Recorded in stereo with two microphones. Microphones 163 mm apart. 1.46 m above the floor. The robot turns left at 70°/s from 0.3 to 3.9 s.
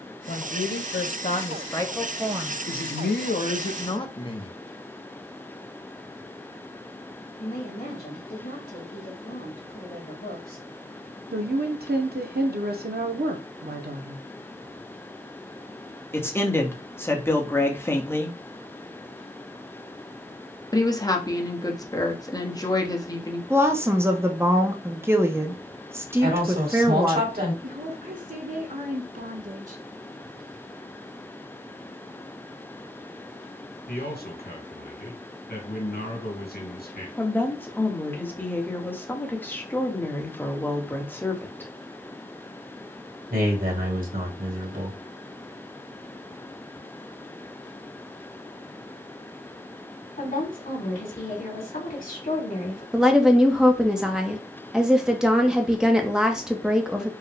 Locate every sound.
0.3 s a woman speaking: 125° left, 0.7 m; by 2.6 s 35° right, 0.7 m
2.7 s a man speaking: 120° left, 0.7 m; by 4.5 s 35° left, 0.7 m
7.4 s a woman speaking: 75° left (ahead or behind), 1.6 m
11.3 s a woman speaking: 80° right, 0.6 m
16.1 s a man speaking: 15° left (ahead or behind), 0.8 m
20.7 s a woman speaking: 25° left (ahead or behind), 0.8 m
23.5 s a woman speaking: 15° right (ahead or behind), 0.6 m
26.2 s a woman speaking: 70° right (ahead or behind), 2 m
27.6 s a woman speaking: 55° right (ahead or behind), 1.2 m
33.9 s a man speaking: 85° left, 1.9 m
37.2 s a woman speaking: 10° left (ahead or behind), 0.9 m
43.3 s a man speaking: 65° right (ahead or behind), 1.8 m
50.2 s a woman speaking: 65° left (ahead or behind), 2 m
52.9 s a woman speaking: 5° right (ahead or behind), 0.6 m